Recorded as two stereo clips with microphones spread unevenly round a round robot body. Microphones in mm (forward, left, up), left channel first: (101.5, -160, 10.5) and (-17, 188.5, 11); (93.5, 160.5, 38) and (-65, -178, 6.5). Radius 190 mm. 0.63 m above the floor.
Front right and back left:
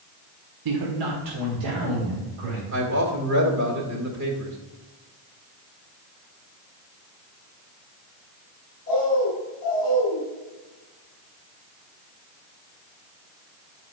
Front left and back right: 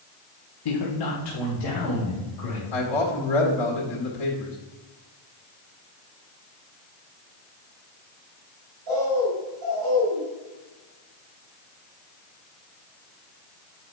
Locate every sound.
0.7 s a man speaking: 85° left, 1.4 m; by 2.6 s 100° left, 3 m
2.7 s a man speaking: 55° left, 2 m
8.9 s a bird: 150° right, 4 m